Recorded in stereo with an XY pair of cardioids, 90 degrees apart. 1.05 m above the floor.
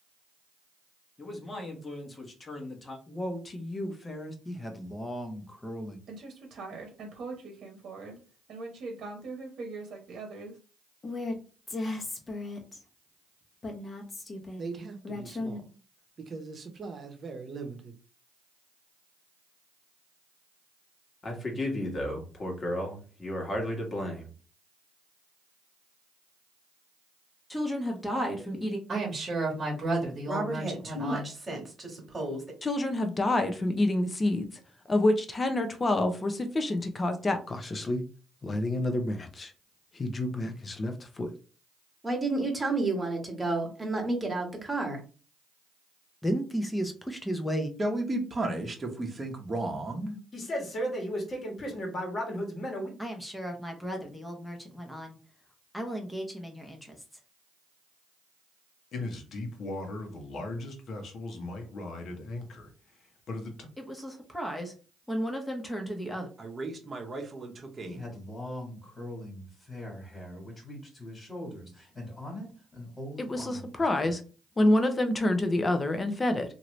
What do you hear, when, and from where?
1.2 s a man speaking: 35° left, 1.2 m
3.1 s a woman speaking: 40° left, 0.9 m
4.5 s a man speaking: 20° left, 0.8 m
6.1 s a woman speaking: 60° right, 0.9 m
11.0 s a woman speaking: 40° left, 1.0 m
14.6 s a man speaking: 45° right, 0.9 m
21.2 s a man speaking: 45° left, 1.3 m
27.5 s a woman speaking: 20° left, 1.0 m
28.9 s a woman speaking: 30° right, 1.2 m
30.3 s a woman speaking: 20° right, 1.5 m
32.6 s a woman speaking: 35° left, 0.5 m
37.5 s a man speaking: 40° left, 0.7 m
42.0 s a woman speaking: 10° right, 1.3 m
46.2 s a man speaking: 15° left, 0.7 m
47.8 s a man speaking: 25° right, 1.0 m
50.3 s a man speaking: 45° left, 1.4 m
53.0 s a woman speaking: 10° left, 0.8 m
58.9 s a man speaking: 70° left, 0.9 m
63.8 s a woman speaking: 15° left, 1.0 m
66.4 s a man speaking: 30° right, 0.9 m
67.8 s a man speaking: 35° left, 1.7 m
73.2 s a woman speaking: 35° left, 0.6 m